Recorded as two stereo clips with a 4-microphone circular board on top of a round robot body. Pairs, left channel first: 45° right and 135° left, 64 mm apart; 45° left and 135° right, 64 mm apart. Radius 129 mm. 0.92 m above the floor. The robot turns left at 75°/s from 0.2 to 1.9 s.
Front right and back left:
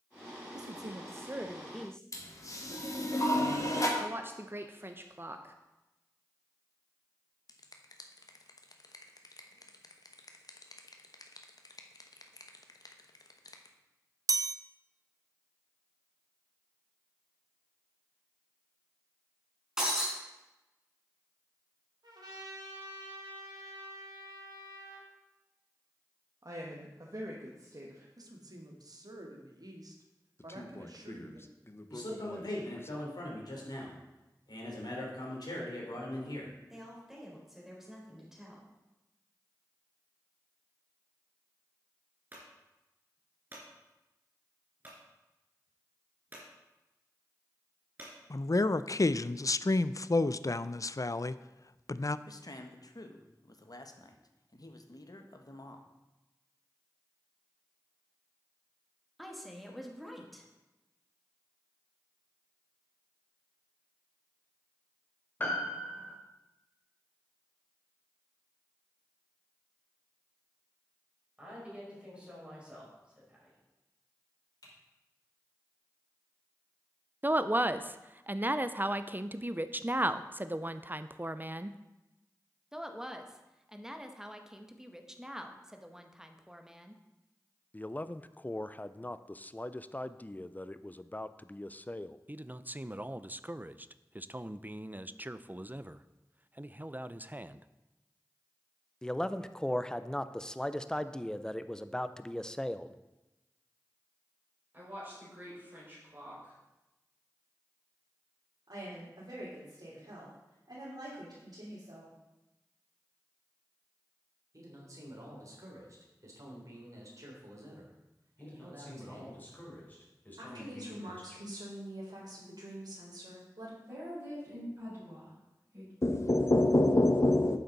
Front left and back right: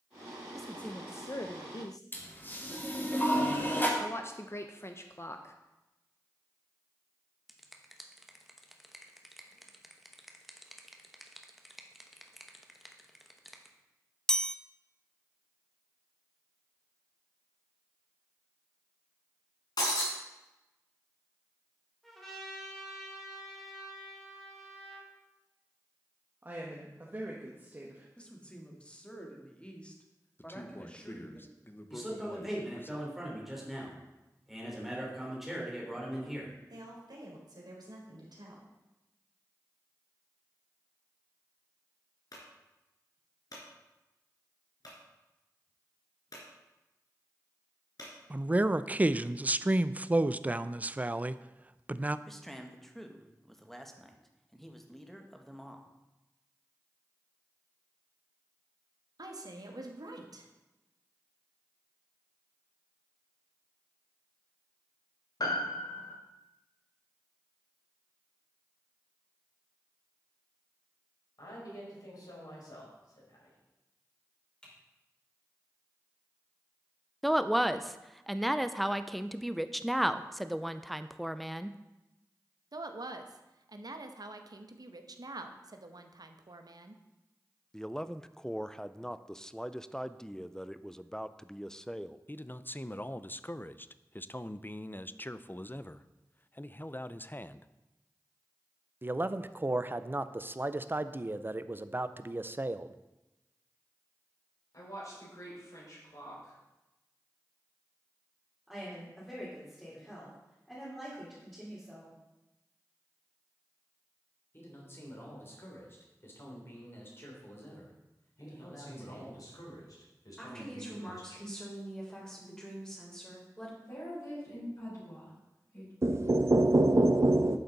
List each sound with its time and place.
0.6 s a woman speaking: 135° left, 0.8 m; by 2.0 s 35° left, 0.8 m
2.1 s a toilet flushing: 15° right, 2 m
4.0 s a woman speaking: 85° left, 0.8 m
7.5 s a finger snap: 50° right, 1.3 m
14.3 s a chime: 125° left, 0.6 m
19.8 s breaking glass: 55° left, 4.5 m
22.0 s a trumpet: 130° left, 2.5 m
26.4 s a woman speaking: 165° left, 1.6 m
28.2 s a woman speaking: 115° left, 1.9 m
30.4 s a man speaking: 5° right, 1.4 m
31.9 s a man speaking: 50° right, 3.5 m
36.7 s a woman speaking: 140° right, 4 m
42.3 s a clunk: 70° left, 3 m
48.3 s a man speaking: 70° right, 0.5 m
52.3 s a man speaking: 40° right, 1.4 m
59.2 s a woman speaking: 135° right, 1.9 m
65.4 s a piano: 20° left, 1.4 m
71.4 s a woman speaking: 60° left, 5.5 m
74.6 s typing on a keyboard: 35° right, 4.5 m
77.2 s a woman speaking: 130° left, 0.6 m
82.7 s a woman speaking: 145° right, 1.1 m
87.7 s a man speaking: 25° right, 0.6 m
92.3 s a man speaking: 85° left, 0.6 m
99.0 s a man speaking: 115° right, 0.7 m
104.7 s a woman speaking: 75° left, 5.5 m
108.7 s a woman speaking: 125° left, 3.5 m
114.5 s a man speaking: 95° left, 3 m
118.4 s a man speaking: 20° left, 4 m
120.4 s a woman speaking: 125° left, 4 m
123.8 s a woman speaking: 80° left, 6 m
126.0 s knocking: 90° right, 0.6 m